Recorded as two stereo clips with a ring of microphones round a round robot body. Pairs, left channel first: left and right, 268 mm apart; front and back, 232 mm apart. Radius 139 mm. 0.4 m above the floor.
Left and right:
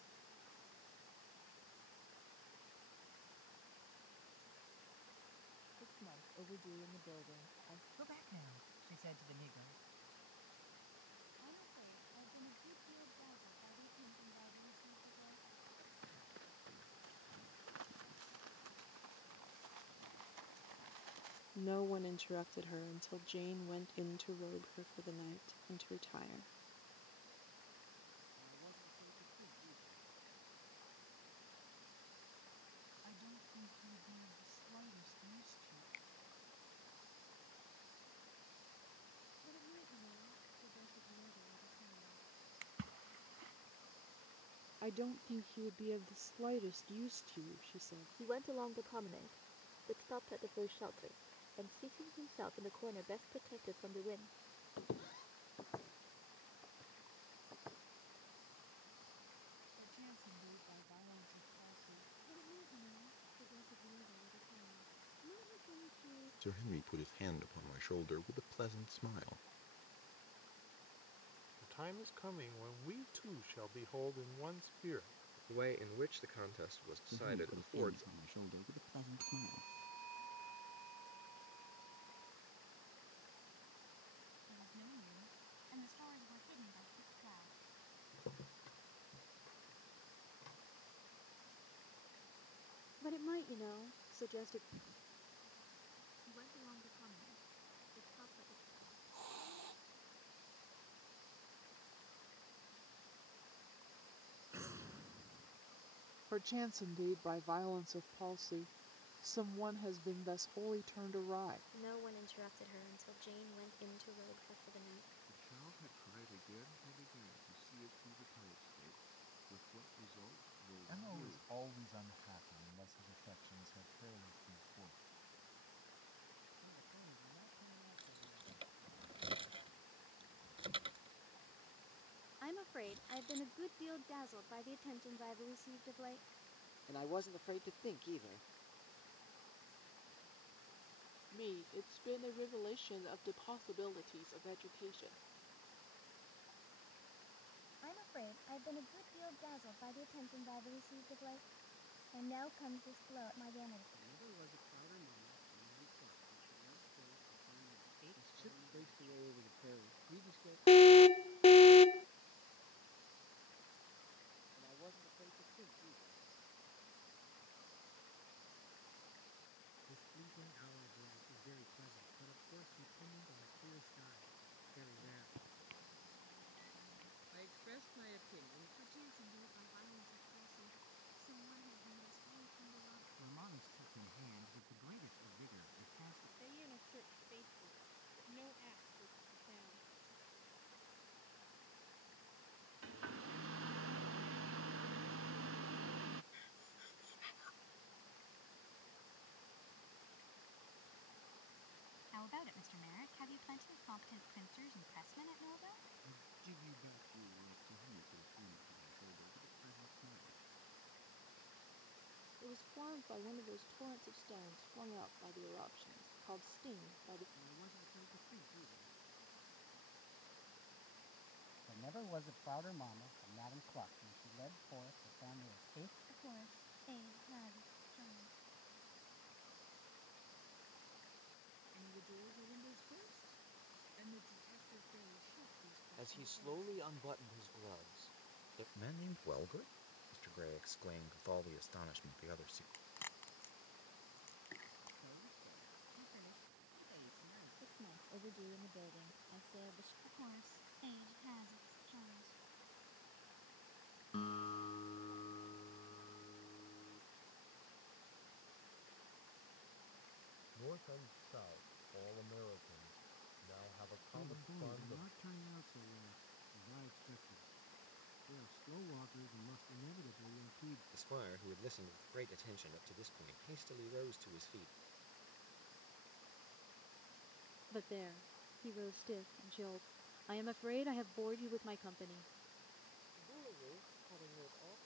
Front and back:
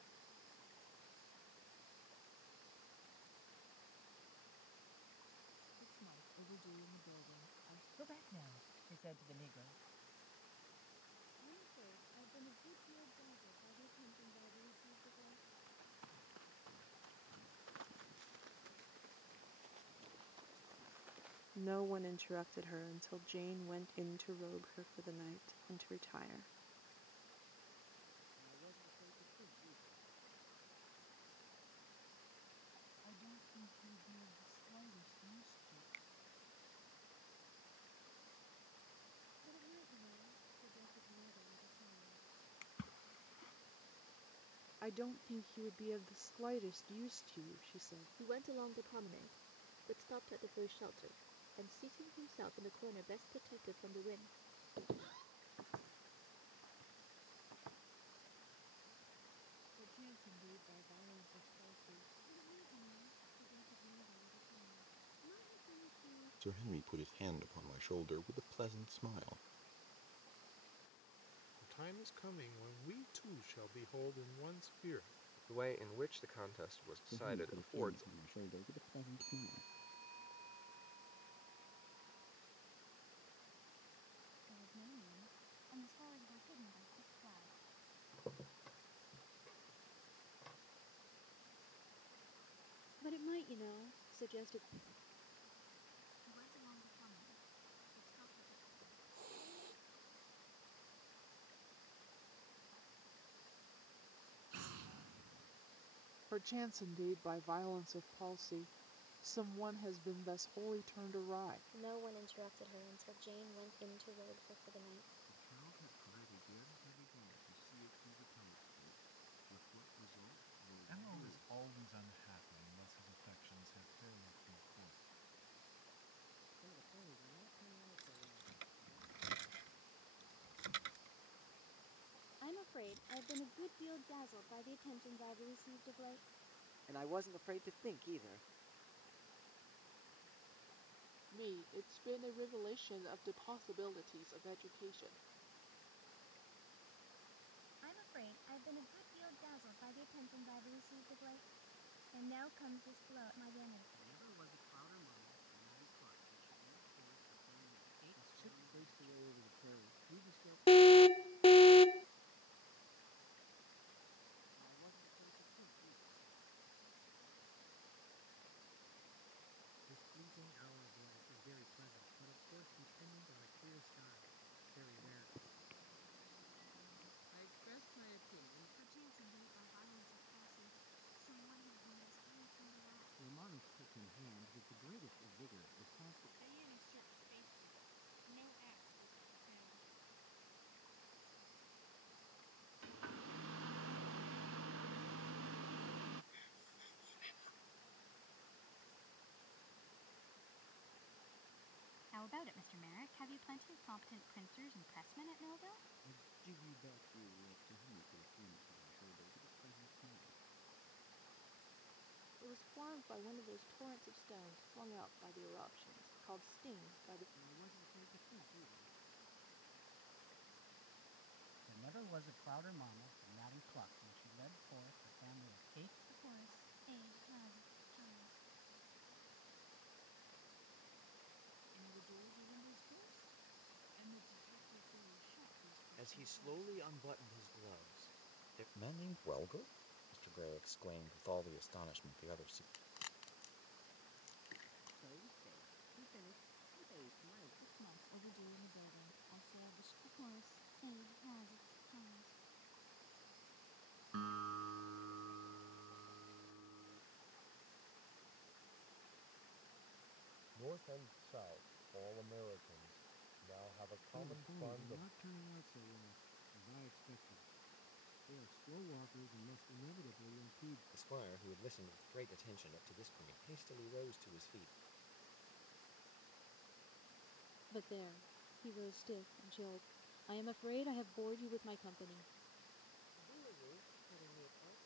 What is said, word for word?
It smells overdue in the building. I... Go back now, she said to the Negro. Honestly, I've been a good deal bothered by the attention Roger received today. No one interrupted her until Jane went in to robe her for the night and to retire. I wasn't so to think either. I don't think you gave the slightest mischief. But it might well, suggested the other with a smile. I don't think he would be of the slightest use to you, she said. He went along the promenade, but stopped at the first shelter, and seating himself in the corner best protected from the wind. The chance indeed for the violence of Palsy. But it might well, suggested the other with a smile. Not necessarily. Sir Henry put his hand upon my shoulder with a pleasant smile. The time is coming when we too shall behold in one spirit. The way in which the contest was decided Sir Henry put affords his hand upon my shoulder with a pleasant smile. It was no moon, and the stars were hidden by thick clouds. But it might, you know, suggested. He went along the promenade, but stopped at the... Perchance, indeed, by violence of palsy, some one has been thus wholly turned awry. No one interrupted her until Jane went in to robe her for the night. The child had tried again and again to see it through the telescope. With what result, no one Emma knew. Was always unhappy unless his affections had fairly free course. Oh, the phone is not playing up very well. I'm afraid I've been a good deal dazzled by the attentions I've received of late. And I wasn't afraid to think either. Me, it's been a revelation of the possibilities of education. I'm afraid I've been a good deal dazzled by the attentions I've received of late. And now comes this blow at my vanity. There never was a prouder mama than Mattie Clark when she led forth her family of eight As Chip raced away over the prairie, we discovered... And I wasn't afraid to think either. This fleeting hour of light is very pleasant, but of course dependent on a clear sky. Very rare. I expressed my opinion. Perchance, indeed, by violence of palsy, someone has been thus wholly turned awry. Romanus took in hand with the greatest of vigor the task of... Diana searched faithfully, but no axe was to be found. How about it, Mister Merrick? Have you plenty of competent printers and pressmen at Millville? I give you back your right. Sir Henry put his hand upon my shoulder with a pleasant smile. It was formed by one of those torrents of stone sprung up by the eruptions, called steam by the... And I wasn't afraid to think either. There never was a prouder mama than Madame Clark when she led forth her family of eight... Of course, age has its charms. Any of the doors or windows forced? And the detective fairly shot these questions. As he slowly unbuttoned his gloves... There... Man named Wellgood? Mister Gray exclaimed with all the astonishment the other see. So there, he finished with a smile. Six months overdue in the building. I sailed the sh... Of course, age has its charms. North and South, all Americans, now have a common oh, the fund are of... not turning out so well, as I expected. They are slow walkers and must inevitably impede... The squire, who had listened with great attention up to this point, hastily rose to his feet. But there, he rose stiff and chilled. I am afraid I have bored you with my company. Boor you, having made all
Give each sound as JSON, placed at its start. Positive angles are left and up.
{"t": 5.8, "sound": "a woman speaking", "azimuth_deg": 10}
{"t": 8.0, "sound": "a man speaking", "azimuth_deg": -85}
{"t": 11.4, "sound": "a woman speaking", "azimuth_deg": -65}
{"t": 15.7, "sound": "running footsteps", "azimuth_deg": -145}
{"t": 21.6, "sound": "a woman speaking", "azimuth_deg": 115}
{"t": 28.4, "sound": "a man speaking", "azimuth_deg": -125}
{"t": 33.0, "sound": "a woman speaking", "azimuth_deg": -70}
{"t": 35.9, "sound": "a finger snap", "azimuth_deg": 145}
{"t": 39.4, "sound": "a woman speaking", "azimuth_deg": 140}
{"t": 42.6, "sound": "a splash", "azimuth_deg": -45}
{"t": 44.8, "sound": "a woman speaking", "azimuth_deg": -95}
{"t": 48.2, "sound": "a woman speaking", "azimuth_deg": -170}
{"t": 54.8, "sound": "footsteps", "azimuth_deg": 130}
{"t": 59.8, "sound": "a woman speaking", "azimuth_deg": -110}
{"t": 62.3, "sound": "a woman speaking", "azimuth_deg": 15}
{"t": 66.4, "sound": "a man speaking", "azimuth_deg": 130}
{"t": 71.6, "sound": "a man speaking", "azimuth_deg": -10}
{"t": 75.5, "sound": "a man speaking", "azimuth_deg": -85}
{"t": 77.1, "sound": "a man speaking", "azimuth_deg": -60}
{"t": 79.2, "sound": "a bell", "azimuth_deg": -110}
{"t": 84.5, "sound": "a woman speaking", "azimuth_deg": -105}
{"t": 88.1, "sound": "a crack", "azimuth_deg": 90}
{"t": 93.0, "sound": "a woman speaking", "azimuth_deg": 20}
{"t": 94.7, "sound": "typing on a keyboard", "azimuth_deg": -130}
{"t": 96.3, "sound": "a woman speaking", "azimuth_deg": 5}
{"t": 98.7, "sound": "a hiss", "azimuth_deg": -120}
{"t": 104.5, "sound": "an explosion", "azimuth_deg": -170}
{"t": 106.3, "sound": "a woman speaking", "azimuth_deg": -135}
{"t": 111.7, "sound": "a woman speaking", "azimuth_deg": 115}
{"t": 115.3, "sound": "a man speaking", "azimuth_deg": 0}
{"t": 120.9, "sound": "a man speaking", "azimuth_deg": -165}
{"t": 126.6, "sound": "a man speaking", "azimuth_deg": -100}
{"t": 128.0, "sound": "keys jangling", "azimuth_deg": -160}
{"t": 132.4, "sound": "a woman speaking", "azimuth_deg": 0}
{"t": 136.9, "sound": "a man speaking", "azimuth_deg": 115}
{"t": 141.3, "sound": "a woman speaking", "azimuth_deg": 135}
{"t": 147.8, "sound": "a woman speaking", "azimuth_deg": 165}
{"t": 153.9, "sound": "a man speaking", "azimuth_deg": -150}
{"t": 158.2, "sound": "a man speaking", "azimuth_deg": -145}
{"t": 160.7, "sound": "an alarm", "azimuth_deg": 45}
{"t": 164.6, "sound": "a man speaking", "azimuth_deg": -5}
{"t": 169.9, "sound": "a man speaking", "azimuth_deg": 145}
{"t": 175.0, "sound": "a microwave", "azimuth_deg": -95}
{"t": 177.3, "sound": "a woman speaking", "azimuth_deg": -40}
{"t": 178.8, "sound": "a woman speaking", "azimuth_deg": -40}
{"t": 183.2, "sound": "a man speaking", "azimuth_deg": -85}
{"t": 186.4, "sound": "a woman speaking", "azimuth_deg": -175}
{"t": 192.8, "sound": "a hair dryer", "azimuth_deg": -135}
{"t": 196.3, "sound": "breathing", "azimuth_deg": 60}
{"t": 202.1, "sound": "a woman speaking", "azimuth_deg": 85}
{"t": 206.0, "sound": "a man speaking", "azimuth_deg": -65}
{"t": 207.7, "sound": "a man speaking", "azimuth_deg": -55}
{"t": 212.4, "sound": "a woman speaking", "azimuth_deg": -110}
{"t": 217.3, "sound": "a man speaking", "azimuth_deg": 40}
{"t": 221.7, "sound": "a man speaking", "azimuth_deg": 170}
{"t": 226.1, "sound": "a woman speaking", "azimuth_deg": 175}
{"t": 231.7, "sound": "a woman speaking", "azimuth_deg": -145}
{"t": 236.0, "sound": "a man speaking", "azimuth_deg": -150}
{"t": 238.8, "sound": "a man speaking", "azimuth_deg": 60}
{"t": 242.7, "sound": "a crack", "azimuth_deg": 10}
{"t": 245.0, "sound": "a man speaking", "azimuth_deg": -95}
{"t": 247.6, "sound": "a woman speaking", "azimuth_deg": -25}
{"t": 250.0, "sound": "a woman speaking", "azimuth_deg": -80}
{"t": 254.1, "sound": "a guitar", "azimuth_deg": 160}
{"t": 260.6, "sound": "a man speaking", "azimuth_deg": 120}
{"t": 264.1, "sound": "a man speaking", "azimuth_deg": 45}
{"t": 270.9, "sound": "a man speaking", "azimuth_deg": -50}
{"t": 277.7, "sound": "a woman speaking", "azimuth_deg": -15}
{"t": 283.2, "sound": "a woman speaking", "azimuth_deg": -15}